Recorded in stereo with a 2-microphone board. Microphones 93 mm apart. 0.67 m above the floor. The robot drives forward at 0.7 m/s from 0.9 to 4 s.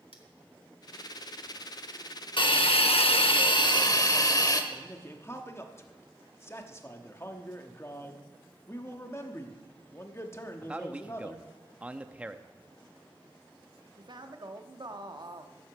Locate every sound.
0.1 s cutlery clinking: 65° left (ahead or behind), 1.5 m
2.4 s a hiss: 60° left (ahead or behind), 0.8 m; by 4.6 s 40° left (ahead or behind), 1.0 m
4.7 s a man speaking: 25° left (ahead or behind), 1.0 m
10.6 s a man speaking: 15° right (ahead or behind), 0.6 m
14.0 s a man speaking: 50° right (ahead or behind), 1.0 m